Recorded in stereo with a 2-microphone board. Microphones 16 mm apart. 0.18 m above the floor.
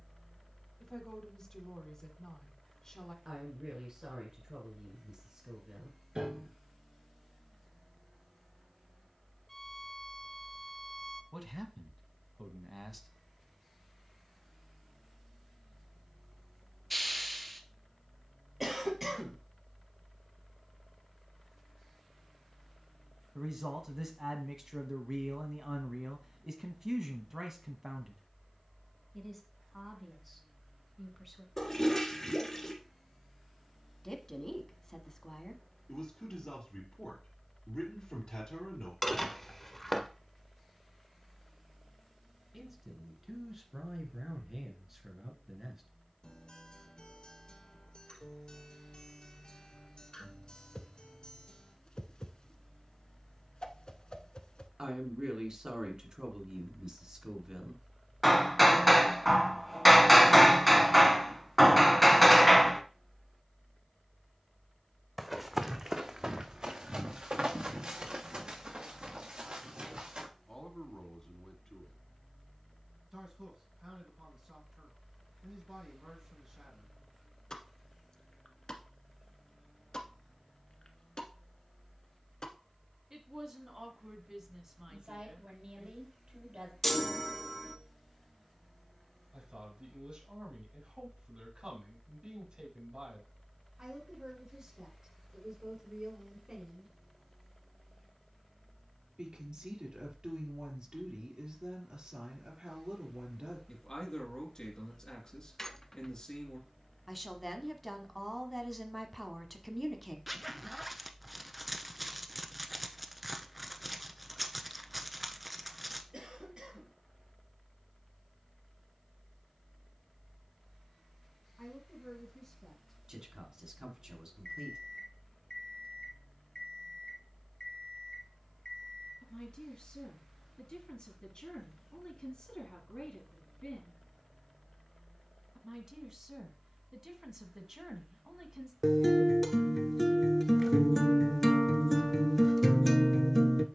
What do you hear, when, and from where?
0.8 s a woman speaking: 35° left (ahead or behind), 1.6 m
3.2 s a woman speaking: 35° right (ahead or behind), 1.6 m
6.2 s a piano: 55° right (ahead or behind), 3.5 m
9.5 s a violin: 20° left (ahead or behind), 0.5 m
11.3 s a man speaking: 5° left (ahead or behind), 1.0 m
16.9 s a hiss: 5° left (ahead or behind), 0.8 m
18.6 s a cough: 5° right (ahead or behind), 1.1 m
23.4 s a man speaking: 20° right (ahead or behind), 1.0 m
29.1 s a woman speaking: 5° left (ahead or behind), 1.9 m
31.6 s a toilet flushing: 25° left (ahead or behind), 1.9 m
34.0 s a woman speaking: 30° left (ahead or behind), 1.1 m
35.9 s a man speaking: 50° left (ahead or behind), 3 m
39.0 s dishes clattering: 10° left (ahead or behind), 1.0 m
42.5 s a man speaking: 15° right (ahead or behind), 2.0 m
46.2 s a guitar: 60° left (ahead or behind), 3 m
50.8 s a whoosh: 60° left (ahead or behind), 0.8 m
54.8 s a woman speaking: 45° right (ahead or behind), 1.9 m
58.2 s hammering: 5° left (ahead or behind), 0.9 m
65.2 s running footsteps: 5° right (ahead or behind), 0.8 m; by 70.3 s 85° right, 3.5 m
70.5 s a man speaking: 35° left (ahead or behind), 1.9 m
73.1 s a man speaking: 25° right (ahead or behind), 1.8 m
77.5 s a pop: 50° left (ahead or behind), 1.3 m
83.1 s a woman speaking: 30° right (ahead or behind), 1.7 m
84.9 s a woman speaking: 70° right (ahead or behind), 5 m
86.8 s a chime: 15° left (ahead or behind), 0.7 m
89.3 s a man speaking: 65° right (ahead or behind), 4.5 m
93.8 s a woman speaking: 40° right (ahead or behind), 2 m
99.2 s a woman speaking: 70° right (ahead or behind), 3.5 m
103.7 s a man speaking: 45° left (ahead or behind), 2 m
105.6 s a squeak: 25° left (ahead or behind), 0.5 m
107.1 s a woman speaking: 5° left (ahead or behind), 1.1 m
110.3 s a zipper: centre (ahead or behind), 0.6 m
116.1 s a cough: 60° right (ahead or behind), 2.5 m
121.6 s a woman speaking: 15° left (ahead or behind), 1.7 m
123.1 s a man speaking: 40° right (ahead or behind), 2 m
124.5 s an alarm clock: 40° left (ahead or behind), 2.0 m
129.2 s a woman speaking: 65° left (ahead or behind), 3 m
135.6 s a woman speaking: 30° right (ahead or behind), 1.5 m
138.8 s a guitar: 5° left (ahead or behind), 0.7 m